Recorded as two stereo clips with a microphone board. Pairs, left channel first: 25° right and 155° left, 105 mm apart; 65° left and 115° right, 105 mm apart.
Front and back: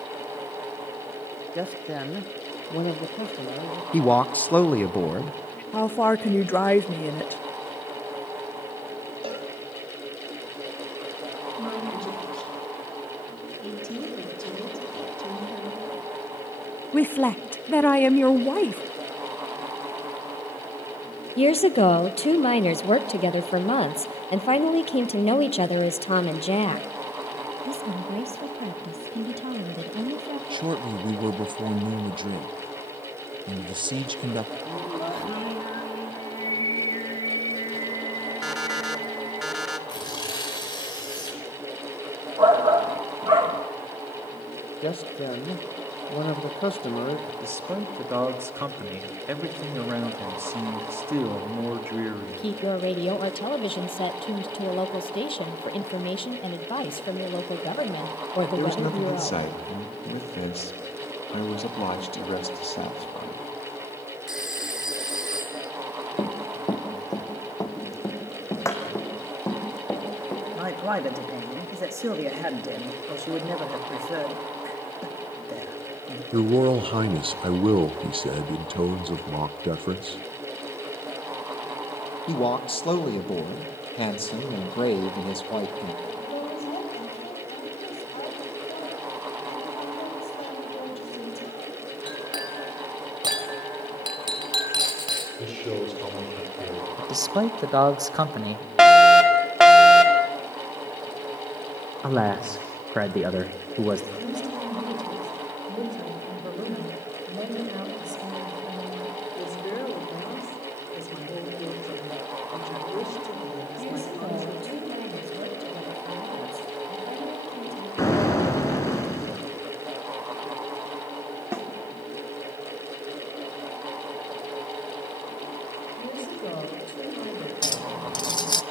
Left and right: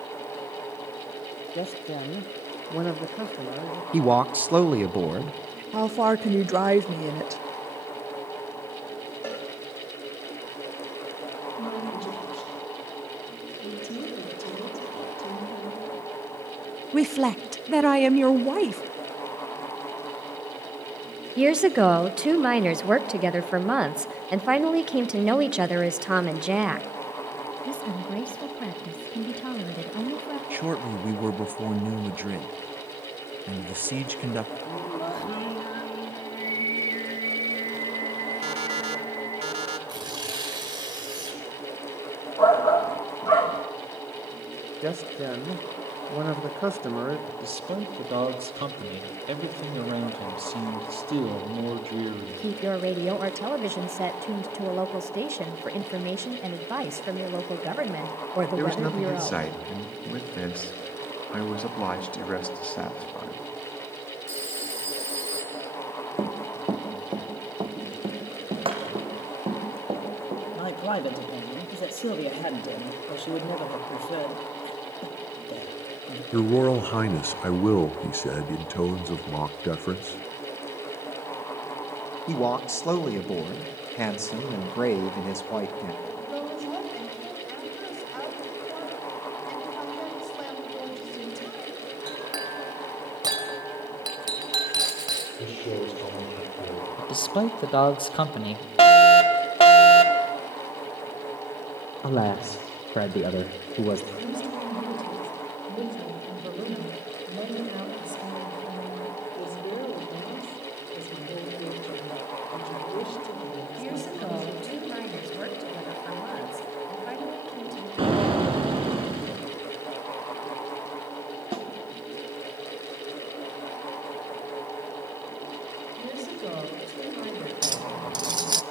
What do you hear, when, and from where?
1.6 s a man speaking: 85° left, 1.0 m; by 3.8 s 50° right, 1.4 m
3.9 s a man speaking: 70° right, 0.6 m
5.7 s a woman speaking: 75° right, 0.5 m
9.2 s a cowbell: 135° left, 3 m
11.6 s a woman speaking: 60° left, 3.5 m
16.9 s a woman speaking: 20° right, 0.5 m
21.4 s a woman speaking: 30° right, 1.2 m
27.6 s a woman speaking: 145° left, 1.1 m
30.5 s a man speaking: straight behind, 0.6 m
34.6 s singing: 20° left, 2.5 m
38.4 s an alarm clock: 115° right, 1.7 m
39.9 s tearing paper: 65° right, 5 m
42.4 s a shout: 115° left, 1.8 m
44.8 s a man speaking: 50° right, 1.3 m
47.3 s a man speaking: 135° right, 1.6 m
52.4 s a woman speaking: 50° right, 1.5 m
58.6 s a man speaking: 10° right, 2 m
64.3 s a phone ringing: 75° left, 2 m
66.2 s running footsteps: 60° right, 2.5 m; by 70.4 s 90° right, 6 m
70.5 s a man speaking: 95° left, 2 m
76.3 s a man speaking: 135° left, 0.7 m
82.3 s a man speaking: 5° left, 1.7 m
86.0 s a woman speaking: 20° right, 6 m
92.1 s a clink: 160° right, 4.5 m
95.4 s a man speaking: 70° left, 5 m
97.0 s a man speaking: 105° left, 0.9 m
98.8 s a fire alarm: 75° left, 2.5 m
102.0 s a man speaking: 80° left, 1.3 m
104.2 s a woman speaking: 155° right, 4.5 m
109.3 s a woman speaking: 40° left, 3 m
113.8 s a woman speaking: 155° left, 6 m
118.0 s an explosion: 80° right, 6 m
121.5 s a snare drum: 140° right, 1.9 m
126.0 s a woman speaking: 60° right, 4.5 m
127.6 s a clink: 65° right, 0.6 m